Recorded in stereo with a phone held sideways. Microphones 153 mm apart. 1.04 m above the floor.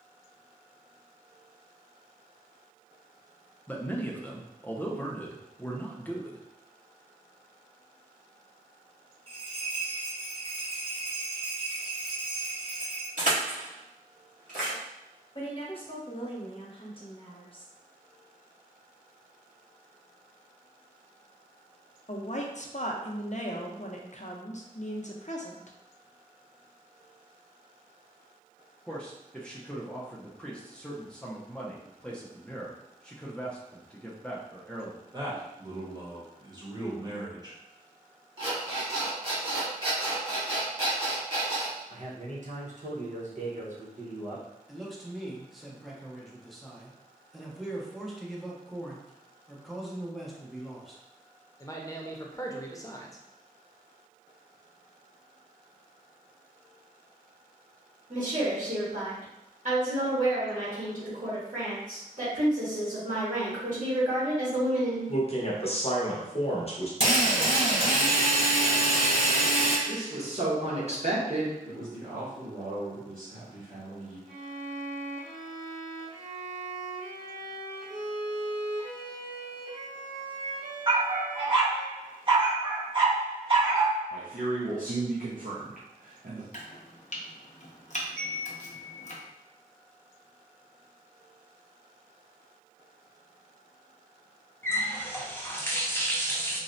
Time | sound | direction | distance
3.7 | a man speaking | 10° left (ahead or behind) | 0.5 m
9.3 | a bell | 40° right (ahead or behind) | 1.0 m
13.2 | crushing | 60° right (ahead or behind) | 1.5 m
15.3 | a woman speaking | 35° left (ahead or behind) | 0.9 m
22.1 | a woman speaking | 50° left (ahead or behind) | 0.5 m
28.9 | a man speaking | 5° left (ahead or behind) | 0.5 m
35.1 | a man speaking | 25° right (ahead or behind) | 1.0 m
38.4 | an alarm clock | 35° right (ahead or behind) | 1.4 m
41.9 | a man speaking | 55° right (ahead or behind) | 0.9 m
44.7 | a man speaking | centre (ahead or behind) | 0.7 m
51.6 | a man speaking | 20° left (ahead or behind) | 0.6 m
58.1 | a woman speaking | 60° right (ahead or behind) | 1.4 m
65.1 | a man speaking | 40° left (ahead or behind) | 0.8 m
67.0 | a drill | 40° right (ahead or behind) | 2.0 m
69.9 | a woman speaking | 45° right (ahead or behind) | 1.0 m
71.6 | a man speaking | 65° right (ahead or behind) | 1.6 m
74.3 | a violin | 60° right (ahead or behind) | 1.2 m
80.9 | a dog barking | 35° right (ahead or behind) | 0.8 m
84.1 | a man speaking | 60° right (ahead or behind) | 0.6 m
86.5 | chopping | 50° left (ahead or behind) | 0.5 m
88.2 | a chime | 45° right (ahead or behind) | 1.4 m
94.6 | a running tap | 15° left (ahead or behind) | 0.5 m